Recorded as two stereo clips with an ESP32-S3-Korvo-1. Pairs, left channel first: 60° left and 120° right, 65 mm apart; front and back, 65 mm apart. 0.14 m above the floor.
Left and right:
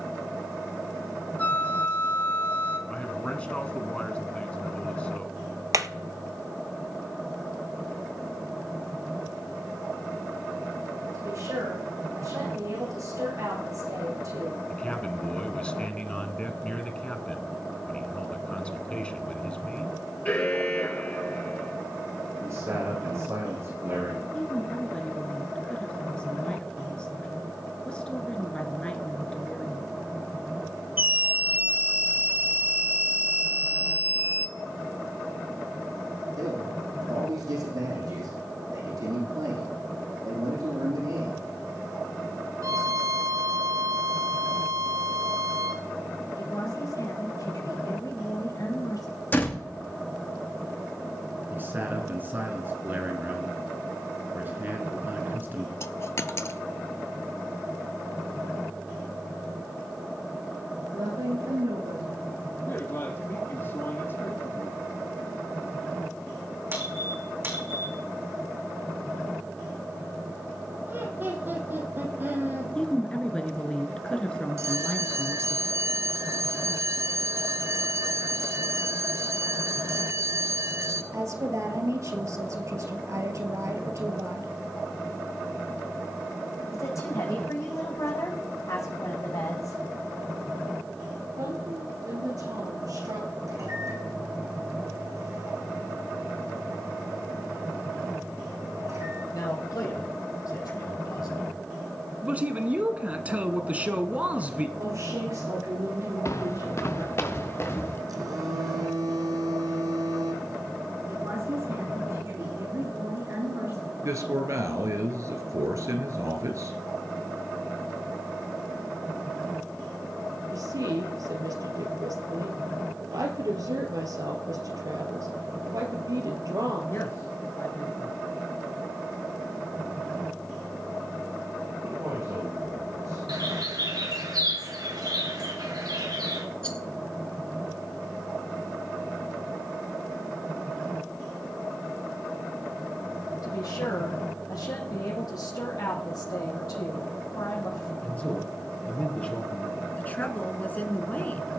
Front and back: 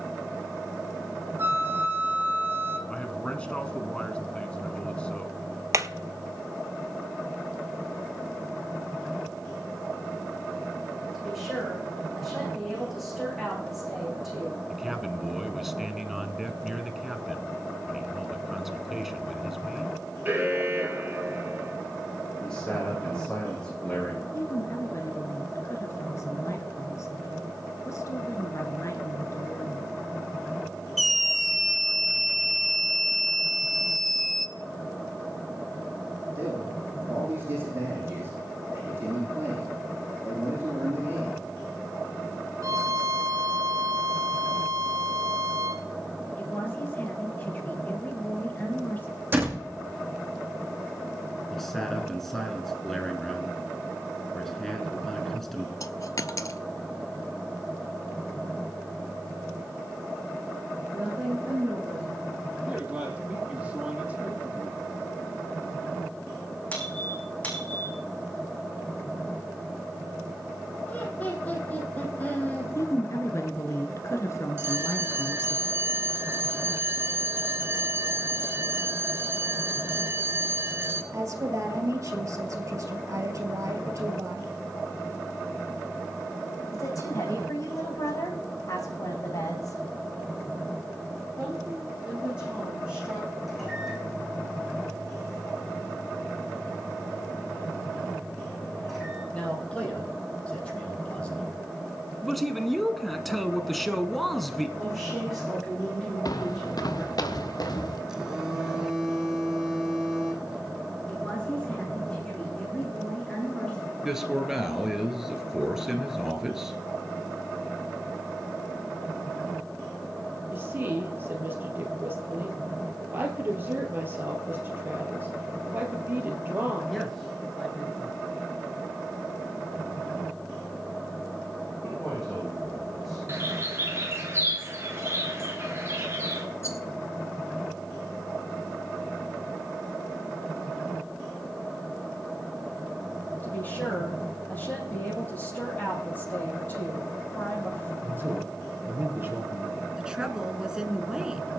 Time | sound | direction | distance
1.4 | a flute | 125° left | 1.3 m
2.9 | a man speaking | 35° left | 1.2 m
5.7 | hammering | 145° right | 0.8 m
11.1 | a woman speaking | 95° right | 8 m
14.7 | a man speaking | 100° left | 1.1 m
20.2 | an alarm | 120° left | 3.5 m
22.4 | a man speaking | 80° right | 7 m
24.3 | a woman speaking | 10° right | 2.0 m
31.0 | a scream | 90° right | 1.3 m
36.4 | a man speaking | 125° right | 7.5 m
42.6 | a violin | 150° right | 1.2 m
46.4 | a woman speaking | 60° left | 4 m
49.3 | a door slam | 120° left | 4 m
51.5 | a man speaking | 85° right | 2 m
55.8 | a dropped coin | 20° left | 0.6 m
60.9 | a woman speaking | 120° right | 8 m
62.7 | a man speaking | 105° left | 5.5 m
66.7 | a squeak | 70° right | 6 m
70.9 | laughter | 65° right | 5 m
72.8 | a woman speaking | 10° right | 1.5 m
74.6 | a bell | 140° right | 0.8 m
81.1 | a woman speaking | 150° right | 2.5 m
86.7 | a woman speaking | 25° left | 6.5 m
91.4 | a woman speaking | 105° right | 8.5 m
93.5 | a microwave | 90° right | 7 m
99.3 | a man speaking | 70° left | 4.5 m
102.2 | a man speaking | 90° right | 1.1 m
104.8 | a woman speaking | 95° right | 9 m
106.2 | footsteps | 20° left | 1.0 m
108.1 | a phone buzzing | 100° right | 1.9 m
111.1 | a woman speaking | 75° right | 9.5 m
114.0 | a man speaking | 100° right | 2 m
120.5 | a woman speaking | 125° right | 3 m
126.9 | a man speaking | 85° left | 1.7 m
131.8 | a man speaking | 90° right | 6.5 m
133.3 | a bird | 125° right | 4 m
136.6 | a rattle | 10° right | 1.1 m
143.4 | a woman speaking | 55° left | 5.5 m
148.0 | a man speaking | 125° left | 3.5 m
150.0 | a woman speaking | 110° left | 1.6 m